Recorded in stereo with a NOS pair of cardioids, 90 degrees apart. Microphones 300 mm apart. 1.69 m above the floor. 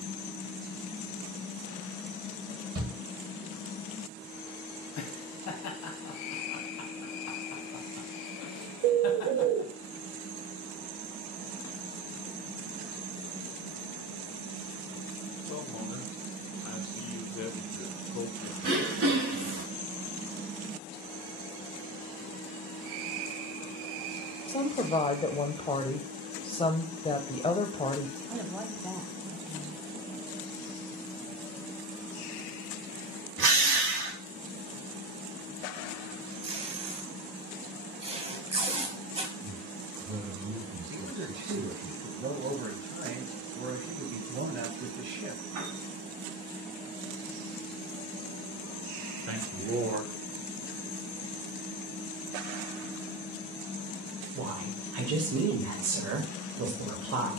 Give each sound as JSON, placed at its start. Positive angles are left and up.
{"t": 2.8, "sound": "a shout", "azimuth_deg": -55, "distance_m": 1.5}
{"t": 5.0, "sound": "laughter", "azimuth_deg": 60, "distance_m": 1.0}
{"t": 8.8, "sound": "a bird", "azimuth_deg": -65, "distance_m": 0.7}
{"t": 15.5, "sound": "a man speaking", "azimuth_deg": 65, "distance_m": 0.8}
{"t": 18.6, "sound": "throat clearing", "azimuth_deg": -45, "distance_m": 1.4}
{"t": 24.5, "sound": "a woman speaking", "azimuth_deg": 20, "distance_m": 0.7}
{"t": 28.3, "sound": "a woman speaking", "azimuth_deg": -5, "distance_m": 0.7}
{"t": 33.4, "sound": "a drill", "azimuth_deg": -45, "distance_m": 1.4}
{"t": 36.4, "sound": "tape being pulled", "azimuth_deg": -20, "distance_m": 0.9}
{"t": 39.4, "sound": "a man speaking", "azimuth_deg": -55, "distance_m": 1.8}
{"t": 40.9, "sound": "a man speaking", "azimuth_deg": -40, "distance_m": 1.2}
{"t": 45.5, "sound": "a piano", "azimuth_deg": -70, "distance_m": 1.7}
{"t": 49.3, "sound": "a man speaking", "azimuth_deg": -50, "distance_m": 1.1}
{"t": 54.4, "sound": "a woman speaking", "azimuth_deg": -55, "distance_m": 1.3}